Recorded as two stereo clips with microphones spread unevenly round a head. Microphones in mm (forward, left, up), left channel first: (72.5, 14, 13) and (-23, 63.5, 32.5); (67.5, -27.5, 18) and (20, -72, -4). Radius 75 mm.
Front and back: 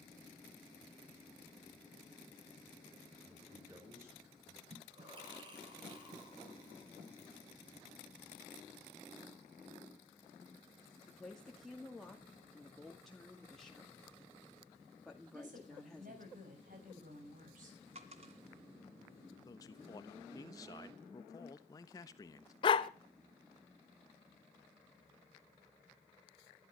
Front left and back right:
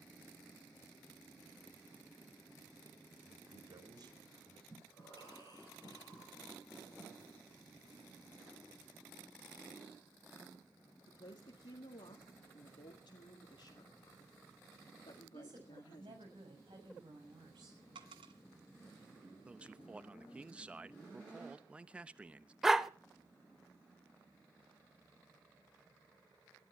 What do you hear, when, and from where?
3.2 s a man speaking: 135° right, 5.5 m
4.7 s breathing: 110° left, 8 m
11.1 s a woman speaking: 60° left, 2 m
15.3 s a woman speaking: straight behind, 6 m
17.9 s a dropped coin: 165° right, 1.8 m
19.4 s a man speaking: 75° right, 1.2 m
22.6 s a dog barking: 25° right, 0.7 m